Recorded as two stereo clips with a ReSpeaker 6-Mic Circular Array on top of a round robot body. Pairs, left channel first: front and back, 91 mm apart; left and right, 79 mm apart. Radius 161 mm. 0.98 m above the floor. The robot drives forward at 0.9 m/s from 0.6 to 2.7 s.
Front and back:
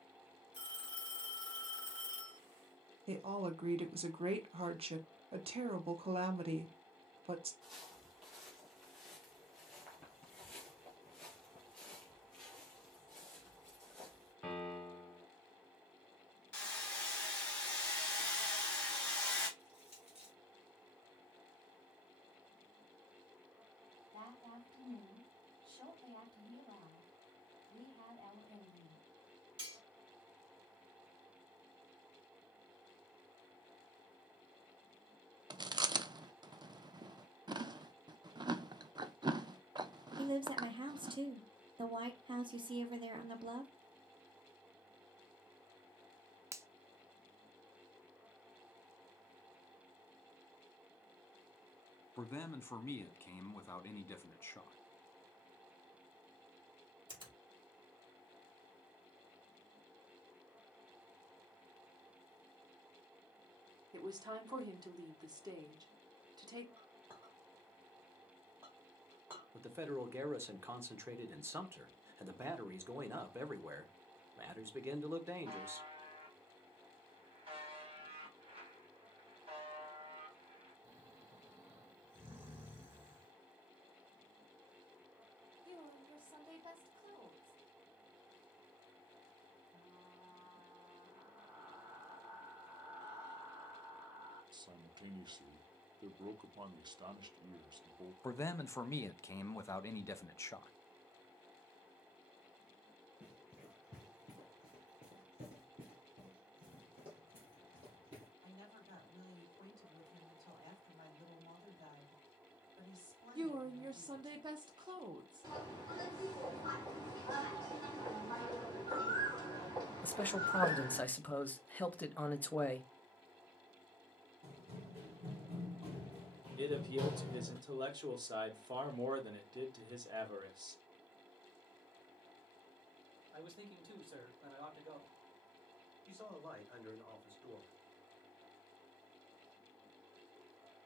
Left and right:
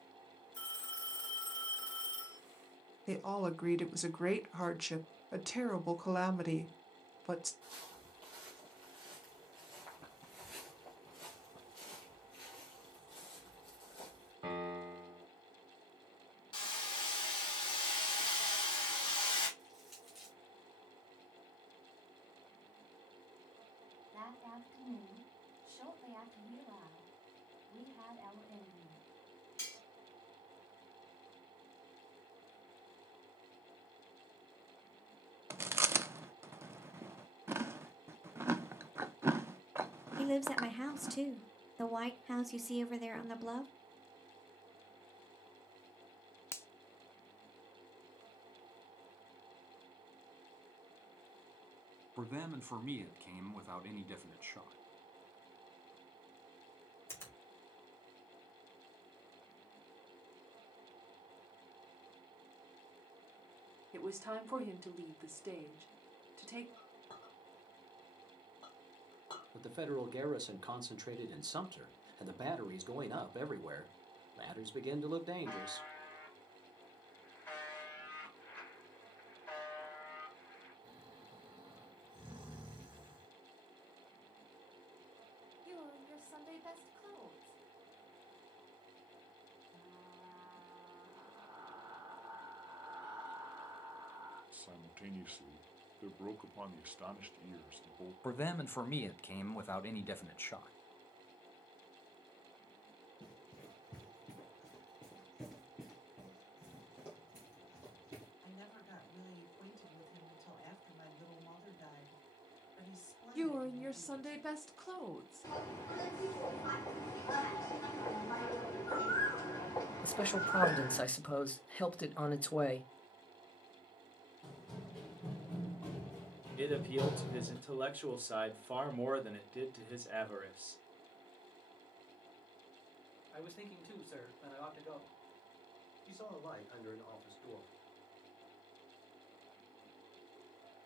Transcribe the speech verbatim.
They all agreed it was a great hardship, a terrible calamity, but that afternoon, shortly after you arrived, we had our interview. He lives at my house, too. The white house you see over there on the bluff. For them and for me, it came without any definite shock. It was time for him to leave the stage, to take... With the federal garrison concentrated in Sumter, and the batteries going up everywhere, matters begin to look dangerous. You're in your Sunday best clothes. Simultaneously, there broke upon the astonished ears of both. For them and for me, it came without any definite shock. I never got really acquainted with him until after my little mother died. But he's splendid. You were in your Sunday best clothes. A special providence, I suppose, helped it on its way. It appealed to his intellectual side far more than it did to his avarice. I was thinking too, sir, that I ought to go. He saw a light under an office door.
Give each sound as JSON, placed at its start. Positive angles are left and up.
{"t": 0.5, "sound": "a phone ringing", "azimuth_deg": 35, "distance_m": 2.5}
{"t": 3.1, "sound": "a woman speaking", "azimuth_deg": 180, "distance_m": 0.5}
{"t": 7.6, "sound": "footsteps", "azimuth_deg": -95, "distance_m": 1.8}
{"t": 14.4, "sound": "a piano", "azimuth_deg": -75, "distance_m": 0.7}
{"t": 16.5, "sound": "hammering", "azimuth_deg": 75, "distance_m": 1.1}
{"t": 19.6, "sound": "crushing", "azimuth_deg": -175, "distance_m": 0.8}
{"t": 24.1, "sound": "a woman speaking", "azimuth_deg": -145, "distance_m": 3.0}
{"t": 29.6, "sound": "cutlery clinking", "azimuth_deg": 145, "distance_m": 2.5}
{"t": 35.5, "sound": "chewing", "azimuth_deg": -145, "distance_m": 0.5}
{"t": 40.2, "sound": "a woman speaking", "azimuth_deg": 180, "distance_m": 0.9}
{"t": 46.5, "sound": "a finger snap", "azimuth_deg": 135, "distance_m": 0.6}
{"t": 52.2, "sound": "a man speaking", "azimuth_deg": -50, "distance_m": 0.9}
{"t": 57.1, "sound": "a finger snap", "azimuth_deg": 145, "distance_m": 2.0}
{"t": 63.9, "sound": "a woman speaking", "azimuth_deg": -145, "distance_m": 1.3}
{"t": 66.8, "sound": "a clink", "azimuth_deg": 110, "distance_m": 1.5}
{"t": 69.5, "sound": "a man speaking", "azimuth_deg": -120, "distance_m": 0.9}
{"t": 75.5, "sound": "a buzzer", "azimuth_deg": 155, "distance_m": 1.7}
{"t": 80.8, "sound": "snoring", "azimuth_deg": -115, "distance_m": 1.8}
{"t": 85.7, "sound": "a woman speaking", "azimuth_deg": -160, "distance_m": 2.5}
{"t": 89.7, "sound": "frying", "azimuth_deg": -120, "distance_m": 1.5}
{"t": 94.5, "sound": "a man speaking", "azimuth_deg": -155, "distance_m": 0.8}
{"t": 98.2, "sound": "a man speaking", "azimuth_deg": 45, "distance_m": 0.6}
{"t": 103.2, "sound": "running footsteps", "azimuth_deg": 105, "distance_m": 1.5}
{"t": 108.4, "sound": "a woman speaking", "azimuth_deg": 135, "distance_m": 3.5}
{"t": 113.3, "sound": "a woman speaking", "azimuth_deg": 175, "distance_m": 0.9}
{"t": 115.4, "sound": "a bird", "azimuth_deg": 135, "distance_m": 3.0}
{"t": 120.0, "sound": "a man speaking", "azimuth_deg": 45, "distance_m": 0.7}
{"t": 124.4, "sound": "running footsteps", "azimuth_deg": 175, "distance_m": 2.0}
{"t": 126.6, "sound": "a man speaking", "azimuth_deg": -155, "distance_m": 1.4}
{"t": 133.3, "sound": "a man speaking", "azimuth_deg": 160, "distance_m": 2.0}
{"t": 136.1, "sound": "a man speaking", "azimuth_deg": 115, "distance_m": 2.0}